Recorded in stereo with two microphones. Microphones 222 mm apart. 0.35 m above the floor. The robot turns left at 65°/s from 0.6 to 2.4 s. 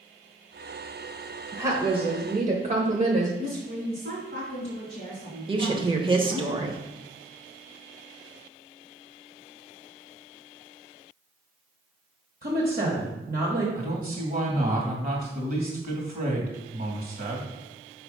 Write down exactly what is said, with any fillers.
That was as neat a compliment as... Miss Green sank back into her chair saying... You should hear his story. Come at seven, not late. I don't see why not. I'm not the least bit afraid, Mona said.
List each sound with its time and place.
1.5 s a woman speaking: 15° right, 1.0 m; by 3.3 s 75° right, 1.0 m
3.4 s a woman speaking: 45° right (ahead or behind), 2.5 m
5.5 s a woman speaking: 25° right (ahead or behind), 0.9 m
12.4 s a woman speaking: 40° right (ahead or behind), 1.5 m
13.8 s a man speaking: 45° right (ahead or behind), 2.5 m